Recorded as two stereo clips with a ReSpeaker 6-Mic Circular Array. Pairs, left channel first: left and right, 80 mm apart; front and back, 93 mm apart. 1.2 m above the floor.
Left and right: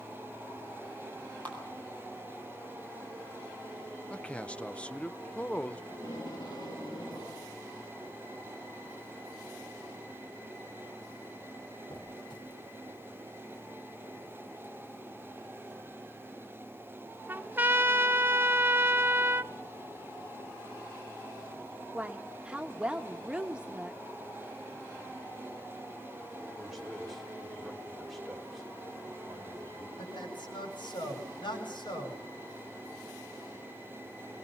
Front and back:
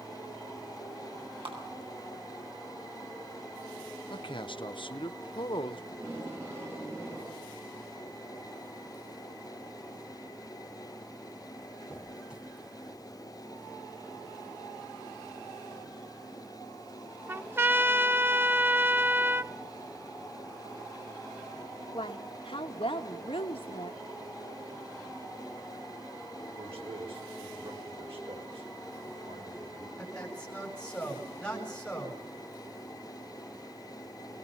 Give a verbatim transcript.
A cast-off suit of clothes. Why, how well the rooms look. What's this? But that's not so. Not so.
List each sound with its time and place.
1.4 s a clap: 165° left, 7.5 m
4.1 s a man speaking: 15° left, 0.7 m
5.9 s tape being pulled: 115° left, 8 m
11.9 s a squeak: 100° left, 3 m
17.3 s a trumpet: 130° right, 0.7 m
21.9 s a woman speaking: 10° right, 1.6 m
26.6 s a man speaking: straight behind, 5 m
30.0 s a man speaking: 80° left, 8 m